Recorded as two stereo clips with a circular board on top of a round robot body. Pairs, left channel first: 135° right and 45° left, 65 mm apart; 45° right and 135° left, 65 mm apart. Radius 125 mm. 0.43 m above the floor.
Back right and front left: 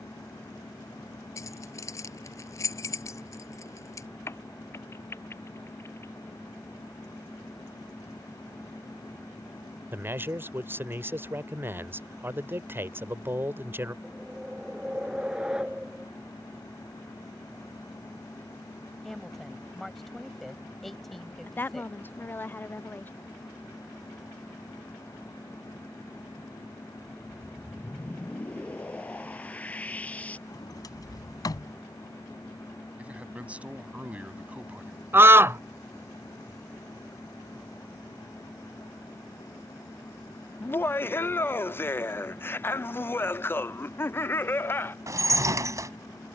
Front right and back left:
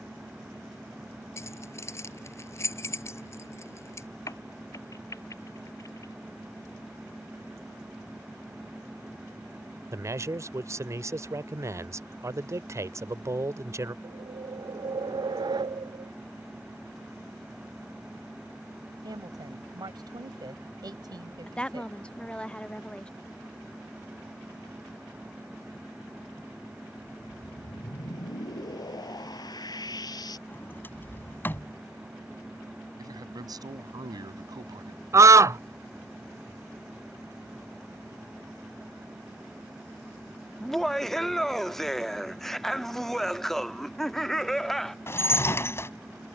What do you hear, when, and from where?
1.4 s keys jangling: 95° right
4.3 s a crack: 85° right
9.9 s a man speaking: 100° left
14.0 s a whoosh: 125° left
19.0 s a woman speaking: 140° left
21.5 s a woman speaking: 110° right
27.0 s a whoosh: 65° right
30.5 s a sliding door: 105° right
33.0 s a man speaking: 115° left
35.1 s a scream: 100° left
40.6 s laughter: 125° right
45.1 s dishes clattering: 10° left